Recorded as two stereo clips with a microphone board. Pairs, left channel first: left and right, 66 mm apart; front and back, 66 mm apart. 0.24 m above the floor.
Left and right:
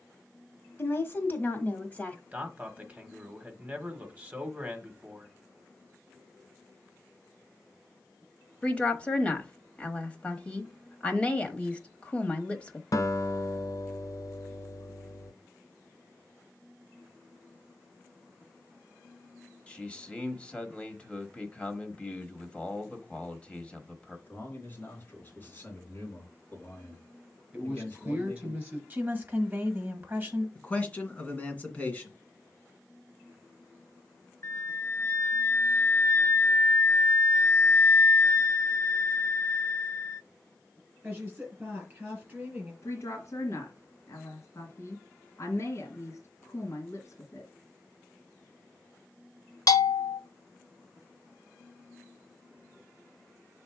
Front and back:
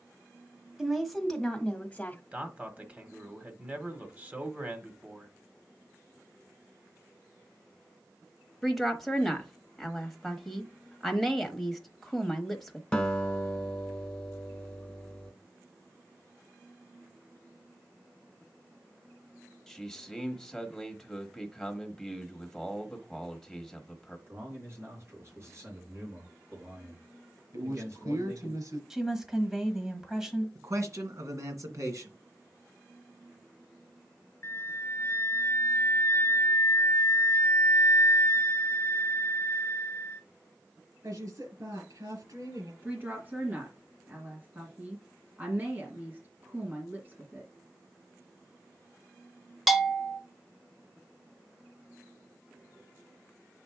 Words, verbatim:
Finlayson did not know exactly. Dot thought the kangaroo had never looked so grand before. Three drops are enough, at last thought he. I may, at least, cool my lips with them. She seemed suddenly to have become imbued with all the qualities of the purple. Strong in his nostrils was the scent of Numa, the lion. It was Against clear to Missus She must convey the impression. The question of emancipation. As you sit back, half dreaming, three drops are enough, at last thought he. I may, at least, cool my lips with it.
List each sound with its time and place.
0.8 s a woman speaking: 100° left, 1.6 m; by 2.2 s 40° left, 1.5 m
2.3 s a man speaking: 135° right, 1.2 m
8.6 s a woman speaking: 80° left, 1.0 m
12.9 s a guitar: 75° left, 1.2 m
19.7 s a man speaking: 70° left, 1.2 m
24.3 s a man speaking: 145° left, 2.5 m
27.5 s a man speaking: 160° right, 3 m
28.9 s a woman speaking: 100° right, 1.4 m
30.6 s a man speaking: 155° left, 1.9 m
34.4 s a flute: 50° left, 0.7 m
41.0 s a woman speaking: 160° right, 4.5 m
42.8 s a woman speaking: 130° left, 1.9 m
49.7 s a bell: 90° left, 1.0 m